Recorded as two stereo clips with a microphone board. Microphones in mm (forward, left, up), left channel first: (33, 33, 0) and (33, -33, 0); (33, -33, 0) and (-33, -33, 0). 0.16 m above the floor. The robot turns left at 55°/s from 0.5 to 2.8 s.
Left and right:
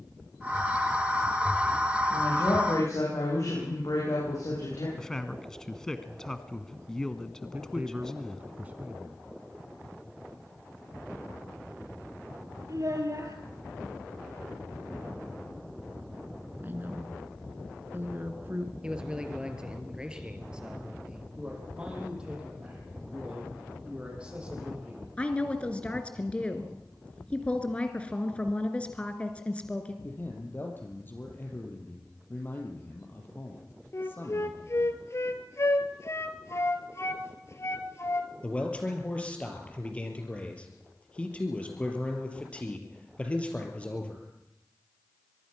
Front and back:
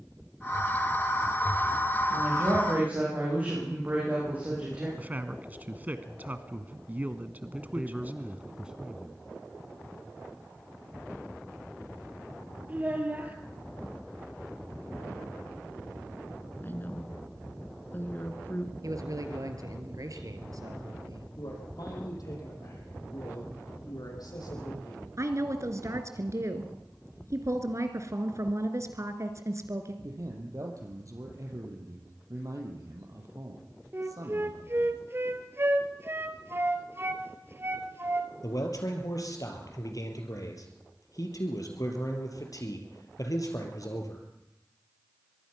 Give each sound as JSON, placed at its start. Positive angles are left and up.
{"t": 2.1, "sound": "a woman speaking", "azimuth_deg": 155, "distance_m": 10.0}
{"t": 5.0, "sound": "a man speaking", "azimuth_deg": 165, "distance_m": 1.1}
{"t": 7.5, "sound": "a man speaking", "azimuth_deg": -120, "distance_m": 1.5}
{"t": 12.7, "sound": "a child speaking", "azimuth_deg": -115, "distance_m": 3.5}
{"t": 16.6, "sound": "a woman speaking", "azimuth_deg": -45, "distance_m": 2.5}
{"t": 18.8, "sound": "a man speaking", "azimuth_deg": -165, "distance_m": 3.0}
{"t": 21.4, "sound": "a man speaking", "azimuth_deg": -15, "distance_m": 7.5}
{"t": 25.2, "sound": "a woman speaking", "azimuth_deg": 160, "distance_m": 2.5}
{"t": 30.0, "sound": "a man speaking", "azimuth_deg": 150, "distance_m": 4.0}
{"t": 33.9, "sound": "a flute", "azimuth_deg": 130, "distance_m": 1.8}
{"t": 38.4, "sound": "a man speaking", "azimuth_deg": 20, "distance_m": 4.0}